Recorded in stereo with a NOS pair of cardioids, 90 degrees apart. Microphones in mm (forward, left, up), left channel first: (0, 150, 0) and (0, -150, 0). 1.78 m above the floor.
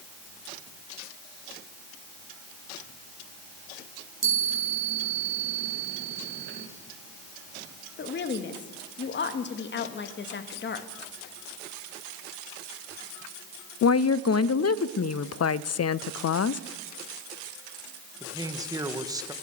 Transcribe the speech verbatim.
But really, miss, you oughtn't to be out like this after dark. Why, you're going to live with me, replied Santa Claus. The panes here were sc-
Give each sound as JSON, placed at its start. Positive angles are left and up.
{"t": 4.2, "sound": "a chime", "azimuth_deg": -45, "distance_m": 5.5}
{"t": 8.0, "sound": "a woman speaking", "azimuth_deg": 40, "distance_m": 2.5}
{"t": 13.8, "sound": "a woman speaking", "azimuth_deg": 55, "distance_m": 0.5}
{"t": 18.2, "sound": "a man speaking", "azimuth_deg": -10, "distance_m": 2.0}